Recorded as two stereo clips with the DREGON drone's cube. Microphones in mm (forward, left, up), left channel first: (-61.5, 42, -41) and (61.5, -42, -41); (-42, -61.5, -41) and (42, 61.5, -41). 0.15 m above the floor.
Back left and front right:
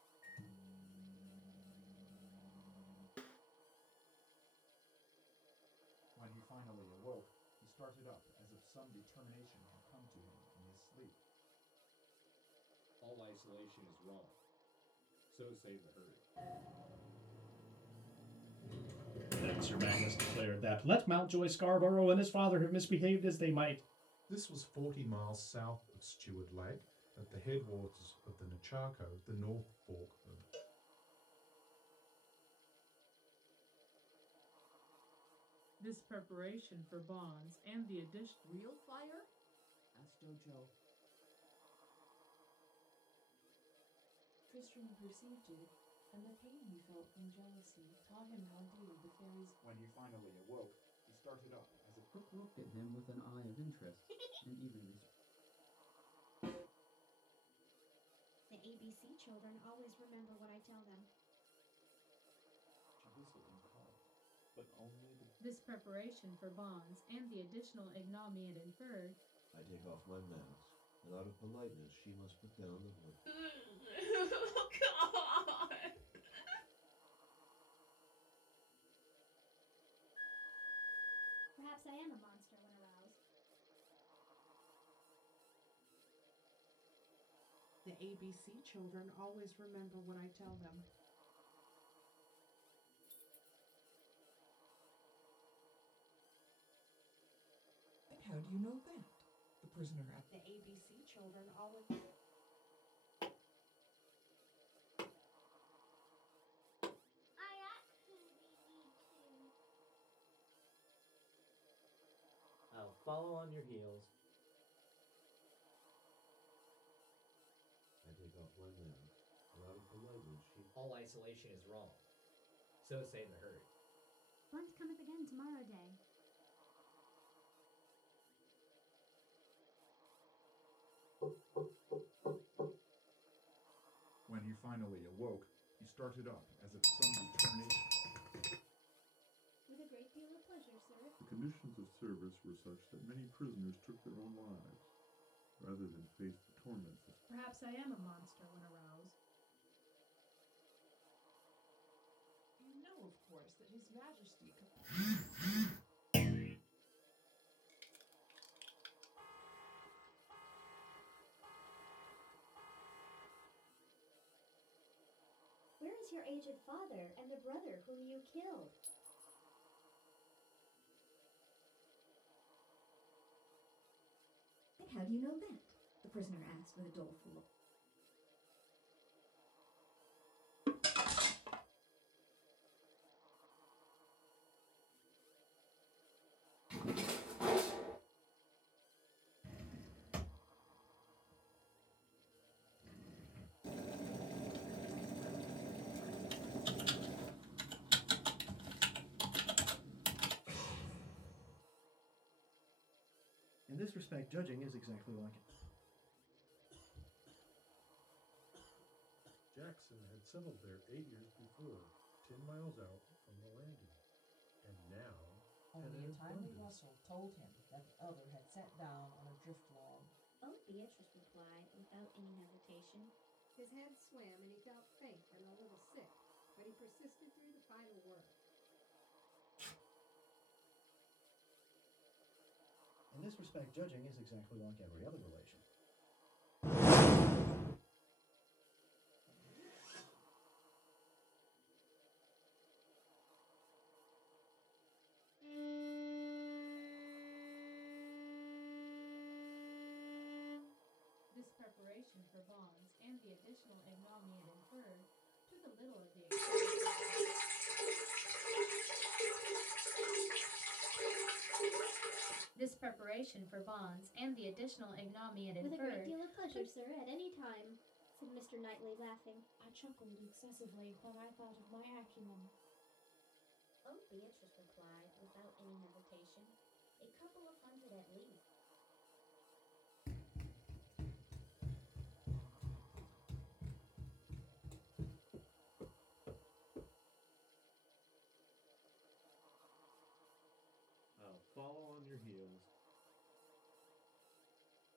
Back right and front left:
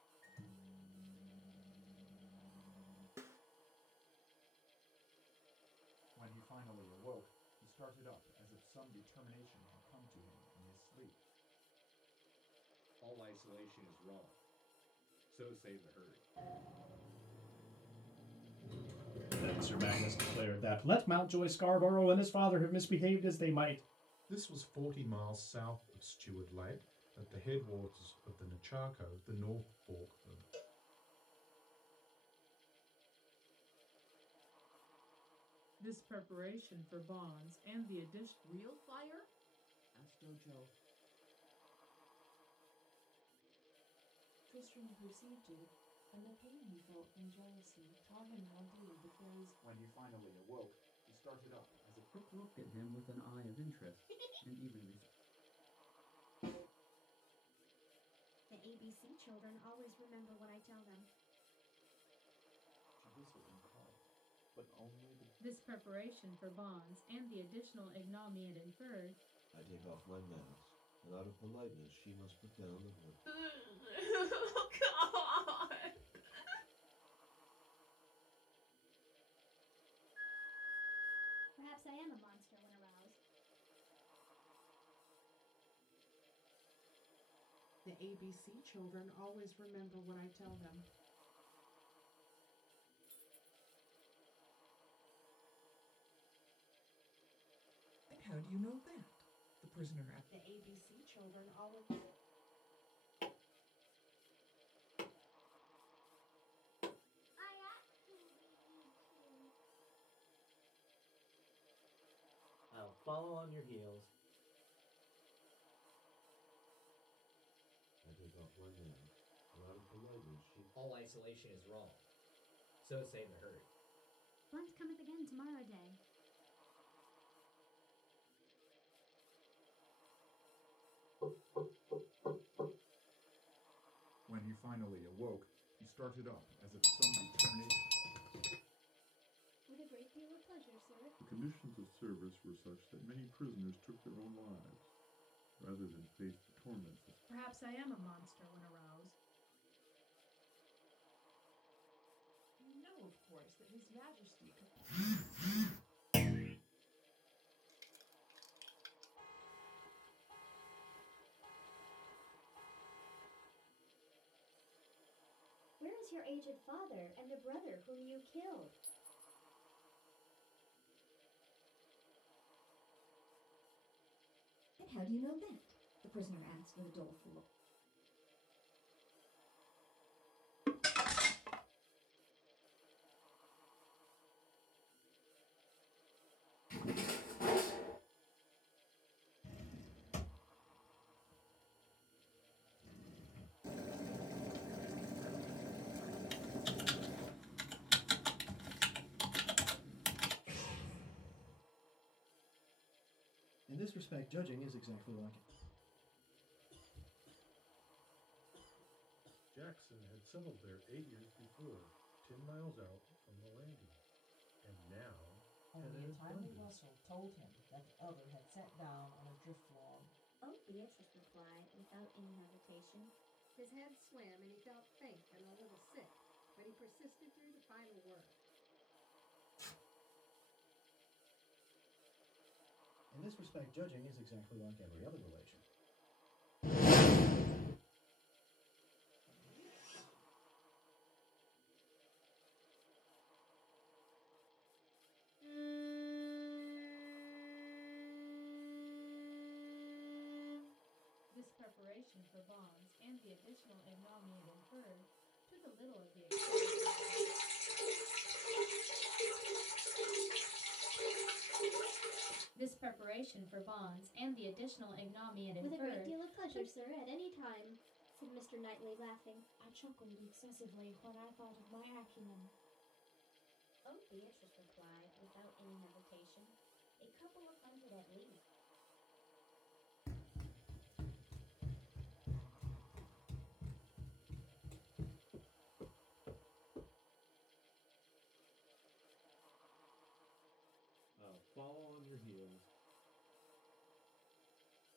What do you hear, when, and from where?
0.2 s a microwave: 170° left, 3.5 m
3.2 s a snare drum: 85° left, 0.6 m
6.2 s a man speaking: 160° right, 4.5 m
13.0 s a man speaking: 155° left, 1.3 m
16.4 s a sliding door: 105° left, 1.6 m
19.4 s a man speaking: 75° right, 1.9 m
24.3 s a man speaking: 125° left, 1.7 m
30.5 s a cowbell: 170° right, 2.5 m
35.8 s a woman speaking: 20° left, 1.1 m
38.4 s a woman speaking: 170° left, 1.1 m
44.5 s a woman speaking: 160° right, 4 m
49.6 s a man speaking: 170° right, 3.5 m
52.1 s a man speaking: 170° left, 1.2 m
54.1 s a giggle: 125° right, 2 m
56.4 s a snare drum: 110° right, 2.5 m
58.5 s a woman speaking: 170° left, 2 m
63.0 s a man speaking: 175° left, 3 m
65.4 s a woman speaking: 5° right, 1.1 m
69.5 s a man speaking: 160° right, 2.5 m
73.3 s crying: 160° left, 2.5 m
80.2 s a flute: 145° left, 2 m
81.6 s a woman speaking: 165° right, 2.5 m
87.8 s a woman speaking: 70° right, 1.6 m
90.5 s a cupboard door: 165° right, 3.5 m
93.0 s keys jangling: 160° left, 3 m
98.1 s a woman speaking: 35° right, 1.4 m
100.3 s a woman speaking: 160° right, 4.5 m
101.9 s a snare drum: 175° right, 1.6 m
103.2 s chopping: 150° right, 2.5 m
107.4 s a child speaking: 135° right, 0.6 m
112.7 s a man speaking: 155° right, 3.5 m
118.0 s a man speaking: 105° right, 3 m
120.8 s a man speaking: 85° right, 2 m
124.5 s a woman speaking: 35° right, 1.1 m
131.2 s knocking: straight behind, 3.5 m
134.3 s a man speaking: 100° left, 1.5 m
136.8 s a bell: 150° right, 0.7 m
139.7 s a woman speaking: 145° left, 3.5 m
141.2 s a man speaking: 20° right, 1.0 m
147.3 s a woman speaking: 35° right, 1.8 m
152.6 s a woman speaking: 60° right, 1.9 m
154.8 s a phone buzzing: 145° right, 1.9 m
156.1 s a clunk: 145° left, 0.7 m
157.7 s a crack: 20° left, 0.6 m
159.2 s a buzzer: 105° right, 3 m
165.8 s a woman speaking: 165° right, 4 m
168.8 s a clink: straight behind, 2 m
174.8 s a woman speaking: 150° right, 2 m
180.7 s crumpling: 40° right, 0.8 m
186.7 s a splash: 115° right, 1.3 m
189.4 s a drawer: 115° right, 1.0 m
193.6 s boiling: 115° left, 1.8 m
196.3 s typing on a keyboard: 35° right, 0.9 m
200.4 s an explosion: 145° right, 3 m
203.7 s a man speaking: 105° right, 1.4 m
205.5 s a cough: 100° right, 2 m
209.5 s a man speaking: 175° left, 1.8 m
215.7 s a woman speaking: 160° right, 4.5 m
220.4 s a woman speaking: 165° left, 2.5 m
223.6 s a woman speaking: 135° left, 2 m
229.6 s tearing paper: 55° right, 0.9 m
233.1 s a man speaking: 165° right, 4 m
236.6 s a whoosh: 140° right, 0.5 m
239.3 s a zipper: 100° right, 2 m
245.4 s a violin: 175° left, 2.5 m
251.3 s a woman speaking: 160° right, 4.5 m
256.3 s dripping: 145° right, 1.0 m
262.6 s a woman speaking: 35° left, 1.4 m
265.6 s a woman speaking: 165° right, 3 m
269.6 s a woman speaking: 165° right, 3 m
273.8 s a woman speaking: 155° right, 4 m
280.1 s running footsteps: 165° left, 1.0 m; by 285.2 s 160° right, 4 m
285.3 s footsteps: 160° right, 3 m; by 286.9 s straight behind, 3 m
291.2 s a man speaking: 130° right, 1.9 m